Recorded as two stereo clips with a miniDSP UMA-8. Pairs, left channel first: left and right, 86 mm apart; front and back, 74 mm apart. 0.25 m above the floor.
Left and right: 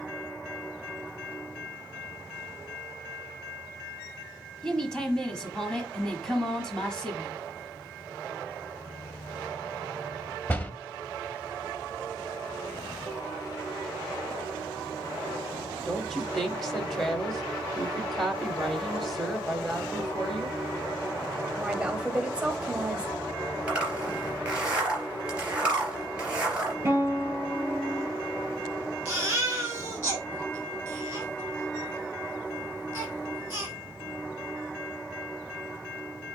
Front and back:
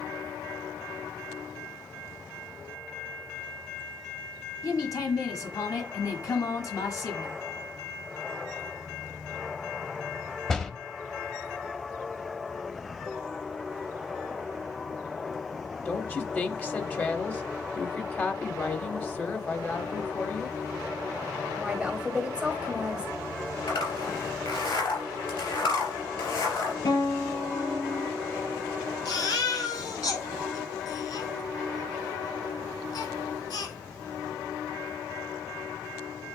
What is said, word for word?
Give me ten minutes upon it, and then come on to my signal. Don't you think, said Travis, you could copy writing, sir, if I got it for you? Why, the alphabet itself can rise.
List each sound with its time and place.
4.6 s a woman speaking: 10° left, 1.4 m
10.5 s a door slam: 70° left, 0.6 m
15.8 s a woman speaking: 5° left, 1.0 m
21.6 s a woman speaking: 140° right, 0.9 m
23.7 s a zipper: 15° right, 3.5 m
26.9 s a guitar: 30° right, 4 m
29.1 s a baby crying: 25° right, 3 m